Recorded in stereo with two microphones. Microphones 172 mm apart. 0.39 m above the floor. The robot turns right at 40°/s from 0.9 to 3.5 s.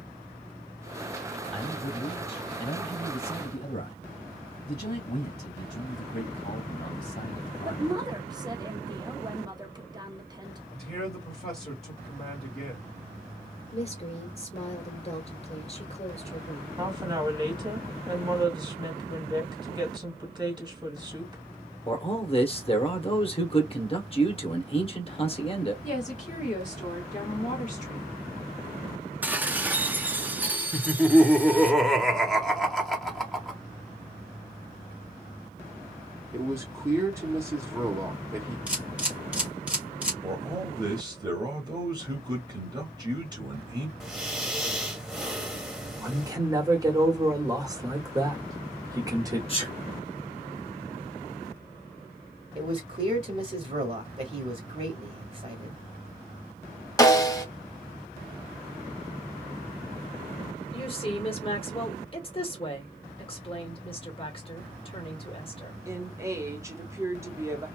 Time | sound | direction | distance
1.5 | a man speaking | straight ahead | 1.7 m
7.7 | a woman speaking | 25° right (ahead or behind) | 1.3 m
10.7 | a man speaking | 35° left (ahead or behind) | 1.4 m
13.7 | a woman speaking | 40° left (ahead or behind) | 1.8 m
16.8 | a woman speaking | 25° right (ahead or behind) | 1.9 m
21.9 | a man speaking | 35° left (ahead or behind) | 1.1 m
25.8 | a woman speaking | 45° left (ahead or behind) | 1.7 m
29.2 | dishes clattering | 10° right (ahead or behind) | 0.7 m
30.7 | laughter | centre (ahead or behind) | 1.1 m
36.3 | a man speaking | 15° right (ahead or behind) | 0.9 m
38.7 | a camera shutter | 5° right (ahead or behind) | 1.4 m
40.2 | a man speaking | 25° right (ahead or behind) | 1.1 m
44.0 | breathing | 5° right (ahead or behind) | 1.6 m
46.0 | a man speaking | 20° right (ahead or behind) | 1.7 m
49.5 | a sneeze | 35° left (ahead or behind) | 2.5 m
52.5 | a man speaking | 40° right (ahead or behind) | 1.0 m
57.0 | a snare drum | 20° left (ahead or behind) | 0.8 m
60.7 | a woman speaking | 30° left (ahead or behind) | 1.5 m
65.8 | a woman speaking | 15° right (ahead or behind) | 1.4 m